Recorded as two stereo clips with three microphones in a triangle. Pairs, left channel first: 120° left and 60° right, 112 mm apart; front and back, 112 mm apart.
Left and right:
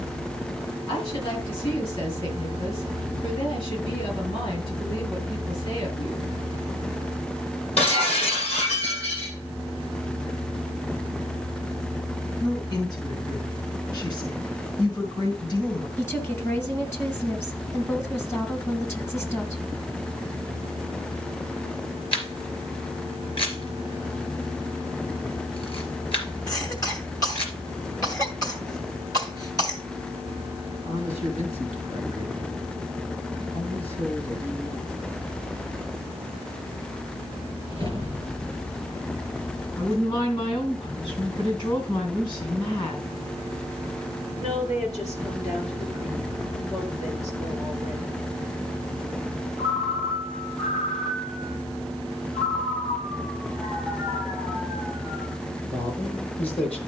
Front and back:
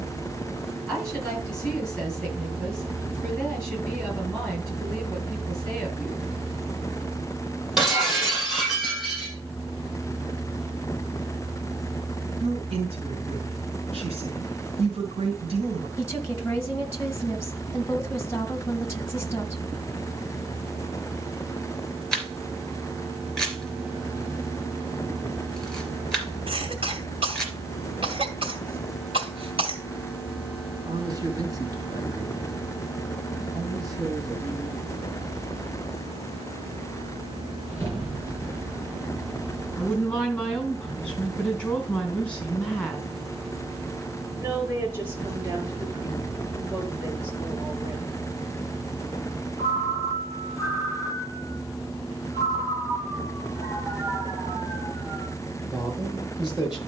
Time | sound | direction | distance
0.9 | a woman speaking | 80° left | 6.5 m
7.8 | breaking glass | 90° left | 5.5 m
12.4 | a woman speaking | 165° left | 3 m
16.0 | a woman speaking | 60° left | 1.8 m
22.1 | a camera shutter | 85° left | 3 m
26.5 | a cough | 170° left | 2.5 m
30.9 | a man speaking | 130° left | 2.5 m
37.7 | a whoosh | 70° left | 3.5 m
39.8 | a woman speaking | 75° left | 3.5 m
44.4 | a woman speaking | 110° left | 6 m
49.6 | a ringtone | 105° left | 5.5 m
55.7 | a man speaking | 95° left | 5.5 m